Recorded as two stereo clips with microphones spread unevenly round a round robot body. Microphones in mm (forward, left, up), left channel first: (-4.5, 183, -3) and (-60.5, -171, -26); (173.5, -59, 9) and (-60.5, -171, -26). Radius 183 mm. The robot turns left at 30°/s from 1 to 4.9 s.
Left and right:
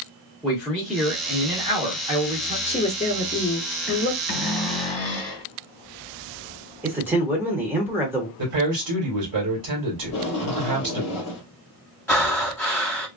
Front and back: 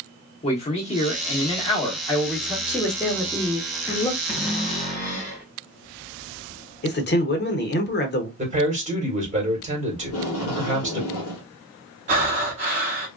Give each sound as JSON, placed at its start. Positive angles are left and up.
{"t": 0.4, "sound": "a man speaking", "azimuth_deg": -20, "distance_m": 1.0}
{"t": 2.7, "sound": "a woman speaking", "azimuth_deg": 145, "distance_m": 0.7}
{"t": 4.3, "sound": "a cupboard door", "azimuth_deg": 110, "distance_m": 0.9}
{"t": 6.8, "sound": "a man speaking", "azimuth_deg": -20, "distance_m": 1.0}
{"t": 8.4, "sound": "a man speaking", "azimuth_deg": -120, "distance_m": 1.7}
{"t": 10.0, "sound": "tape being pulled", "azimuth_deg": 50, "distance_m": 1.0}
{"t": 12.1, "sound": "breathing", "azimuth_deg": 170, "distance_m": 1.2}